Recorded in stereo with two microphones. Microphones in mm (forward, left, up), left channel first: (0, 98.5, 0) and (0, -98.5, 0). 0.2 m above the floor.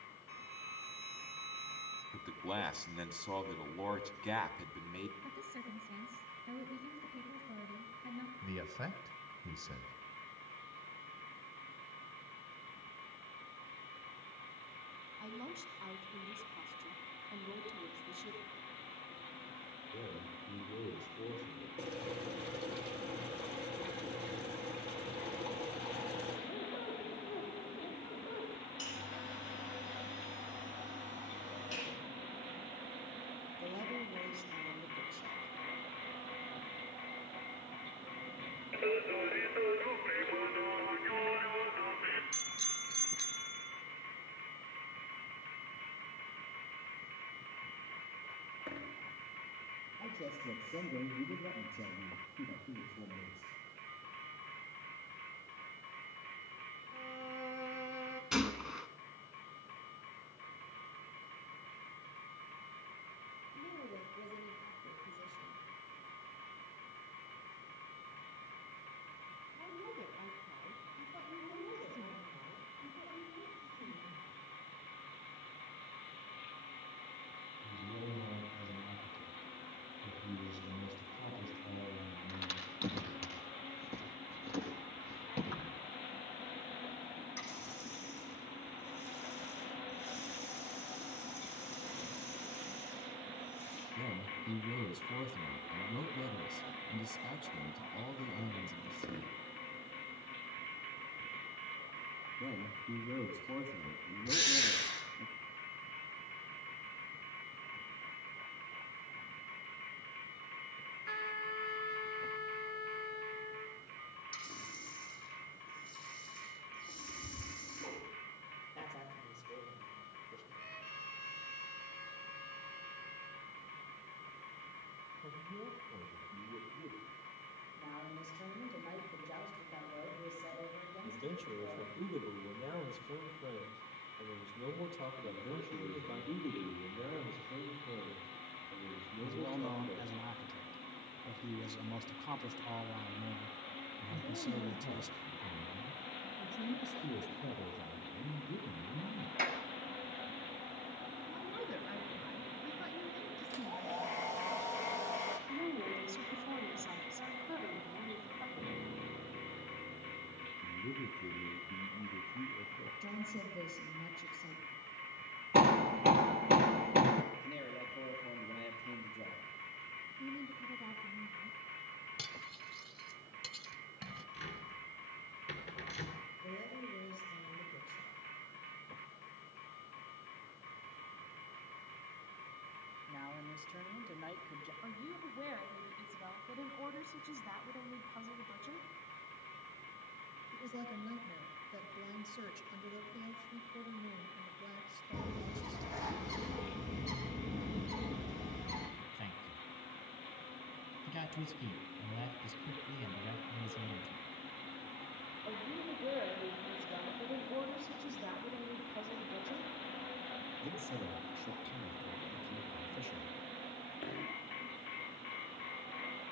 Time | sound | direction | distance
0.3 | a violin | 15° right (ahead or behind) | 2 m
2.1 | a man speaking | 5° right (ahead or behind) | 1.0 m
5.2 | a woman speaking | 55° right (ahead or behind) | 3 m
8.4 | a man speaking | 20° right (ahead or behind) | 1.1 m
15.2 | a woman speaking | 30° right (ahead or behind) | 1.8 m
19.9 | a man speaking | 30° left (ahead or behind) | 5 m
21.8 | boiling | 55° right (ahead or behind) | 6 m
26.5 | a squeak | 20° left (ahead or behind) | 5.5 m
28.8 | a buzzer | 40° left (ahead or behind) | 9.5 m
33.6 | a woman speaking | 50° right (ahead or behind) | 4 m
38.7 | singing | 55° right (ahead or behind) | 1.6 m
42.3 | a bicycle bell | 55° right (ahead or behind) | 2.5 m
48.7 | a dropped coin | 75° right (ahead or behind) | 2.5 m
50.0 | a man speaking | 10° left (ahead or behind) | 3.5 m
56.9 | a violin | 15° right (ahead or behind) | 2 m
58.3 | a gunshot | 5° right (ahead or behind) | 1.1 m
63.5 | a woman speaking | 60° left (ahead or behind) | 4.5 m
69.5 | a woman speaking | 40° right (ahead or behind) | 4 m
71.4 | a woman speaking | 40° left (ahead or behind) | 4.5 m
77.6 | a man speaking | 50° left (ahead or behind) | 6.5 m
82.3 | a crack | 55° right (ahead or behind) | 3.5 m
87.4 | a running tap | 10° left (ahead or behind) | 6 m
94.0 | a man speaking | 25° left (ahead or behind) | 1.3 m
99.0 | a dropped coin | 45° right (ahead or behind) | 1.0 m
102.4 | a man speaking | 15° right (ahead or behind) | 1.4 m
104.2 | a drill | 25° left (ahead or behind) | 4 m
111.1 | a trumpet | 60° right (ahead or behind) | 2.5 m
114.3 | a running tap | 25° left (ahead or behind) | 6 m
116.9 | ticking | 10° left (ahead or behind) | 5 m
118.8 | a man speaking | 5° right (ahead or behind) | 6 m
120.5 | a trumpet | 55° left (ahead or behind) | 2.5 m
125.2 | a man speaking | 35° right (ahead or behind) | 4.5 m
127.8 | a man speaking | 5° left (ahead or behind) | 9 m
131.0 | a man speaking | 35° right (ahead or behind) | 4 m
135.2 | a man speaking | 5° left (ahead or behind) | 3.5 m
139.2 | a man speaking | 20° right (ahead or behind) | 1.1 m
144.1 | a man speaking | 60° left (ahead or behind) | 4.5 m
149.4 | a clap | 50° right (ahead or behind) | 1.9 m
151.3 | a woman speaking | centre (ahead or behind) | 3.5 m
153.5 | a hair dryer | 15° right (ahead or behind) | 2.5 m
155.5 | a woman speaking | 30° right (ahead or behind) | 1.7 m
158.6 | a piano | 40° right (ahead or behind) | 2.5 m
160.6 | a man speaking | 50° left (ahead or behind) | 2.5 m
163.0 | a woman speaking | centre (ahead or behind) | 3 m
165.5 | hammering | 55° right (ahead or behind) | 2.5 m
167.4 | a man speaking | 15° left (ahead or behind) | 3.5 m
170.2 | a woman speaking | 5° right (ahead or behind) | 1.5 m
172.2 | cutlery clinking | 30° right (ahead or behind) | 1.1 m
174.3 | a cupboard door | 35° left (ahead or behind) | 3 m
176.4 | a woman speaking | 45° left (ahead or behind) | 2.5 m
183.1 | a man speaking | 5° right (ahead or behind) | 1.0 m
184.8 | a woman speaking | 15° right (ahead or behind) | 1.5 m
190.5 | a woman speaking | 50° right (ahead or behind) | 2 m
195.1 | a bird | 15° right (ahead or behind) | 4 m
199.0 | a man speaking | 40° left (ahead or behind) | 1.9 m
205.4 | a woman speaking | 35° right (ahead or behind) | 6.5 m
210.6 | a man speaking | 30° right (ahead or behind) | 2 m
214.0 | a dropped coin | 65° left (ahead or behind) | 6 m